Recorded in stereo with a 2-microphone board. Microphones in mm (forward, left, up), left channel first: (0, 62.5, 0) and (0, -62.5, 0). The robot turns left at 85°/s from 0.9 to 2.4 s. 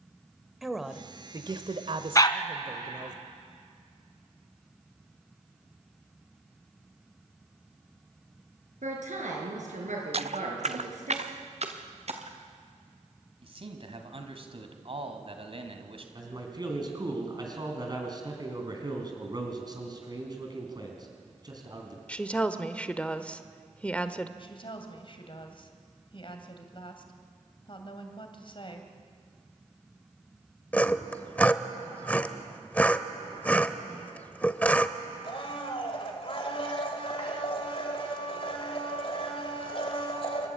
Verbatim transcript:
Herod, the gifted abbess of Wittenberg in Elsass. For a time, Mister Murphy regarded him with suspicion. He seemed to have understood all that Olenin wished. As my feelings cooled, I saw that I was stepping over hills or rows of some strange-looking plants, just out of the... She tells me she does. He answered. She tells me she does. He answered at last, not knowing what to say.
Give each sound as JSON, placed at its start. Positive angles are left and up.
{"t": 0.6, "sound": "a woman speaking", "azimuth_deg": 0, "distance_m": 1.3}
{"t": 2.1, "sound": "a dog barking", "side_deg": 25, "distance_m": 1.0}
{"t": 8.8, "sound": "a woman speaking", "side_deg": -80, "distance_m": 6.0}
{"t": 10.1, "sound": "footsteps", "side_deg": -55, "distance_m": 0.6}
{"t": 13.4, "sound": "a man speaking", "side_deg": -50, "distance_m": 2.5}
{"t": 16.1, "sound": "a man speaking", "side_deg": -35, "distance_m": 3.5}
{"t": 22.1, "sound": "a woman speaking", "side_deg": 10, "distance_m": 0.8}
{"t": 24.4, "sound": "a woman speaking", "side_deg": 45, "distance_m": 2.5}
{"t": 30.7, "sound": "sawing", "side_deg": 10, "distance_m": 0.8}
{"t": 35.2, "sound": "a blender", "side_deg": 50, "distance_m": 2.0}